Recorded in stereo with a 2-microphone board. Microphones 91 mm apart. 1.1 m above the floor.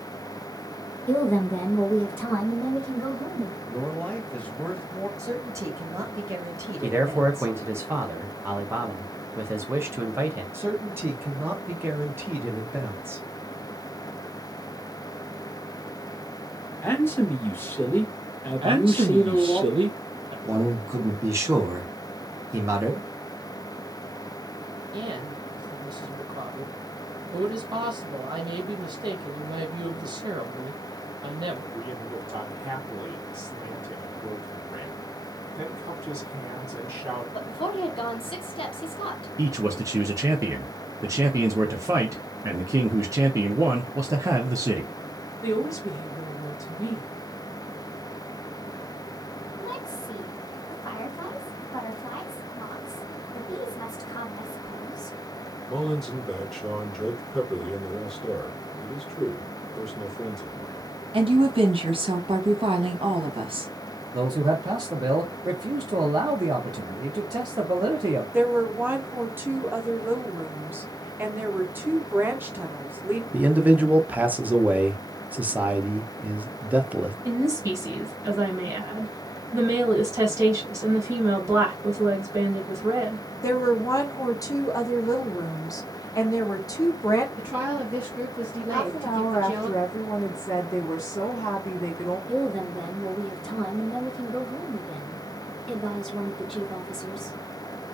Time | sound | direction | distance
1.1 | a woman speaking | 25° left (ahead or behind) | 0.6 m
3.6 | a man speaking | 15° left (ahead or behind) | 0.8 m
5.2 | a man speaking | 35° right (ahead or behind) | 1.0 m
6.8 | a man speaking | 30° right (ahead or behind) | 0.6 m
10.5 | a man speaking | 25° right (ahead or behind) | 0.7 m
16.8 | a man speaking | 25° left (ahead or behind) | 0.7 m
18.6 | a man speaking | 70° right (ahead or behind) | 0.8 m
20.4 | a man speaking | 35° right (ahead or behind) | 0.8 m
24.9 | a woman speaking | 55° right (ahead or behind) | 0.9 m
31.7 | a man speaking | 30° right (ahead or behind) | 1.4 m
37.3 | a woman speaking | 80° left | 0.9 m
39.4 | a man speaking | 35° right (ahead or behind) | 0.5 m
45.4 | a woman speaking | 40° left (ahead or behind) | 1.1 m
49.6 | a woman speaking | 45° left (ahead or behind) | 1.3 m
55.6 | a man speaking | 5° left (ahead or behind) | 1.0 m
61.1 | a woman speaking | 85° right | 0.8 m
64.1 | a man speaking | 50° right (ahead or behind) | 0.5 m
68.3 | a woman speaking | 25° right (ahead or behind) | 0.6 m
73.3 | a man speaking | 20° right (ahead or behind) | 0.5 m
77.2 | a woman speaking | 35° right (ahead or behind) | 1.2 m
83.4 | a woman speaking | 40° left (ahead or behind) | 0.6 m
87.4 | a woman speaking | 25° right (ahead or behind) | 0.8 m
88.7 | a woman speaking | 45° left (ahead or behind) | 0.8 m
92.3 | a woman speaking | 10° left (ahead or behind) | 1.1 m